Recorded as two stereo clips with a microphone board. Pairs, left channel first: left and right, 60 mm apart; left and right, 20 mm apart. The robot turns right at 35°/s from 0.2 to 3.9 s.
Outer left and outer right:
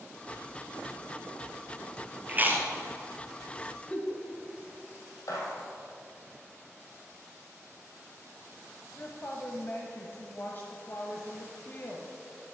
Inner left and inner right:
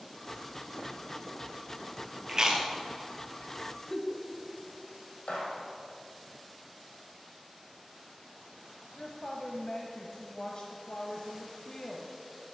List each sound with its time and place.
2.3 s chewing: 30° right (ahead or behind), 1.5 m; by 2.7 s 40° right (ahead or behind), 1.5 m
3.9 s a giggle: 30° left (ahead or behind), 1.4 m
5.3 s a gunshot: 75° left (ahead or behind), 3 m
9.0 s a woman speaking: 35° left (ahead or behind), 1.2 m